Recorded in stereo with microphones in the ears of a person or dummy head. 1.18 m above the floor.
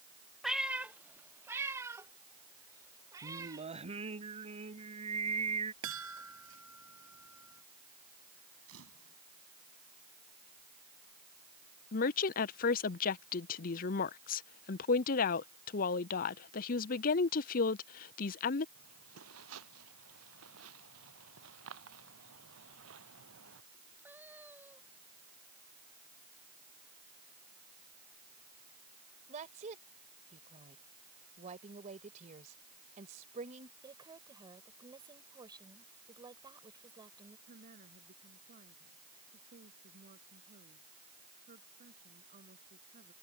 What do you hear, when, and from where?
0.4 s a cat meowing: centre (ahead or behind); by 3.7 s 20° right (ahead or behind)
3.2 s singing: 30° right (ahead or behind)
5.8 s a chime: 70° right (ahead or behind)
8.7 s a camera shutter: 80° right
11.9 s a woman speaking: 45° left (ahead or behind)
18.8 s footsteps: 85° right; by 23.6 s 75° right (ahead or behind)
23.7 s a cat meowing: 5° right (ahead or behind)
29.3 s a woman speaking: 40° right (ahead or behind)
33.8 s a woman speaking: 20° right (ahead or behind)
37.5 s a woman speaking: 40° right (ahead or behind)